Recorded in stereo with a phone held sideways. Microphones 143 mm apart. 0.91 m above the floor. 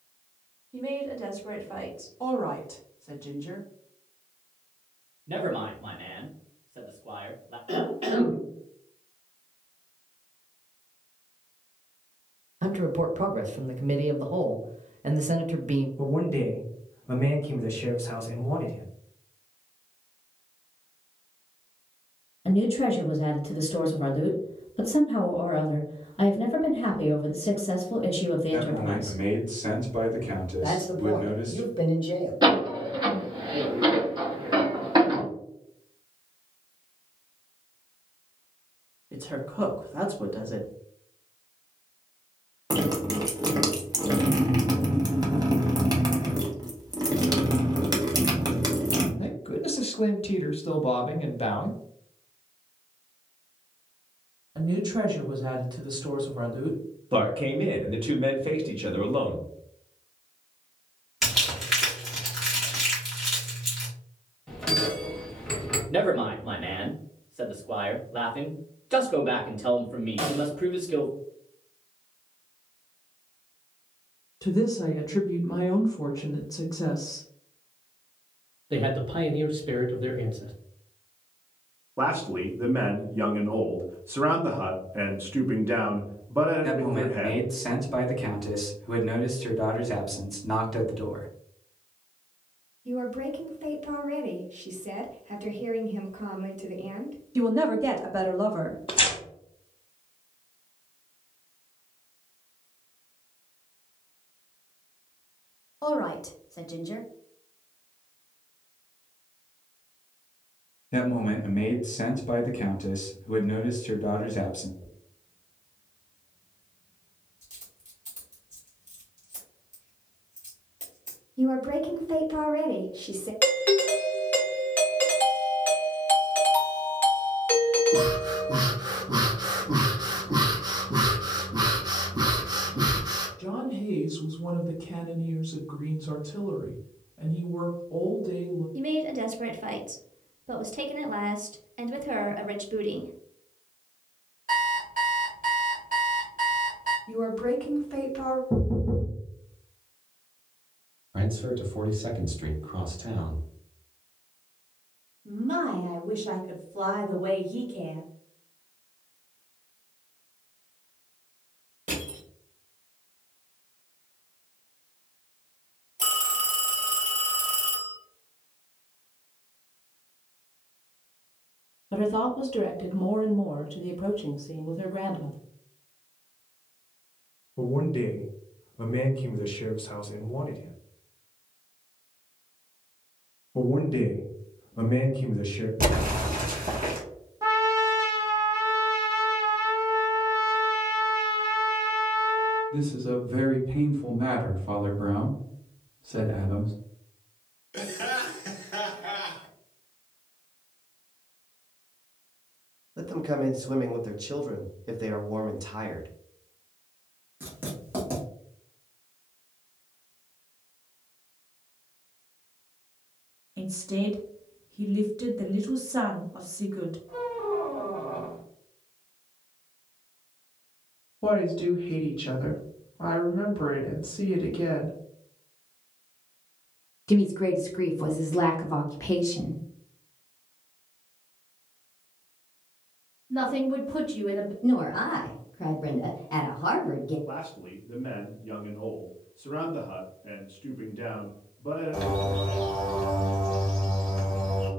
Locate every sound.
0.7 s a woman speaking: 20° right (ahead or behind), 1.8 m
2.2 s a woman speaking: 20° left (ahead or behind), 1.1 m
5.3 s a man speaking: 65° right (ahead or behind), 0.8 m
7.7 s a cough: 45° right (ahead or behind), 1.7 m
12.6 s a man speaking: 60° right (ahead or behind), 0.6 m
16.0 s a man speaking: 20° left (ahead or behind), 1.0 m
22.4 s a woman speaking: 45° left (ahead or behind), 1.3 m
28.5 s a man speaking: 60° right (ahead or behind), 2.0 m
30.6 s a man speaking: 35° left (ahead or behind), 1.4 m
32.4 s a door slam: 30° right (ahead or behind), 1.3 m
39.1 s a woman speaking: 15° right (ahead or behind), 0.9 m
42.7 s dripping: 25° right (ahead or behind), 0.7 m
49.2 s a man speaking: 45° left (ahead or behind), 0.6 m
54.5 s a woman speaking: 30° right (ahead or behind), 1.0 m
57.1 s a man speaking: 40° right (ahead or behind), 0.9 m
61.2 s crumpling: centre (ahead or behind), 1.6 m
64.5 s a bell: 5° left (ahead or behind), 1.0 m
65.9 s a man speaking: 5° right (ahead or behind), 1.5 m
70.2 s a snare drum: 45° right (ahead or behind), 0.9 m
74.4 s a woman speaking: 25° left (ahead or behind), 0.6 m
78.7 s a man speaking: 35° right (ahead or behind), 1.1 m
82.0 s a man speaking: 15° right (ahead or behind), 0.8 m
86.6 s a man speaking: centre (ahead or behind), 1.4 m
92.8 s a woman speaking: 60° right (ahead or behind), 1.0 m
97.3 s a woman speaking: 20° right (ahead or behind), 0.6 m
98.9 s tearing paper: 40° left (ahead or behind), 0.6 m
105.8 s a woman speaking: 25° left (ahead or behind), 0.6 m
110.9 s a man speaking: 60° left (ahead or behind), 0.6 m
114.8 s a dropped coin: 55° right (ahead or behind), 1.6 m
121.4 s a woman speaking: 30° right (ahead or behind), 1.2 m
123.4 s a doorbell: 10° left (ahead or behind), 0.7 m
127.9 s breathing: 30° right (ahead or behind), 0.5 m
133.4 s a woman speaking: 20° left (ahead or behind), 1.3 m
138.8 s a woman speaking: 65° right (ahead or behind), 0.6 m
144.5 s an alarm clock: 70° right (ahead or behind), 1.2 m
147.1 s a woman speaking: 5° left (ahead or behind), 1.5 m
148.5 s knocking: 10° left (ahead or behind), 0.9 m
151.1 s a man speaking: 35° right (ahead or behind), 1.0 m
155.2 s a woman speaking: 60° right (ahead or behind), 1.7 m
161.9 s crushing: 60° right (ahead or behind), 1.5 m
166.0 s a phone ringing: 60° right (ahead or behind), 1.0 m
171.9 s a woman speaking: 50° left (ahead or behind), 1.3 m
177.6 s a man speaking: 40° left (ahead or behind), 0.7 m
183.6 s a man speaking: 30° left (ahead or behind), 0.8 m
185.8 s an explosion: 85° right, 1.3 m
187.4 s a trumpet: 20° right (ahead or behind), 0.6 m
192.7 s a man speaking: 40° right (ahead or behind), 1.4 m
197.7 s laughter: 15° left (ahead or behind), 1.3 m
203.0 s a man speaking: 30° right (ahead or behind), 0.8 m
207.4 s writing: 15° right (ahead or behind), 1.4 m
213.6 s a woman speaking: 25° right (ahead or behind), 0.8 m
217.1 s a squeak: centre (ahead or behind), 1.7 m
221.2 s a woman speaking: 35° left (ahead or behind), 1.3 m
227.1 s a woman speaking: 20° left (ahead or behind), 0.5 m
233.3 s a woman speaking: centre (ahead or behind), 1.4 m
234.6 s a woman speaking: 25° left (ahead or behind), 0.9 m
237.3 s a man speaking: 45° left (ahead or behind), 1.3 m
241.9 s a bird: 5° left (ahead or behind), 1.4 m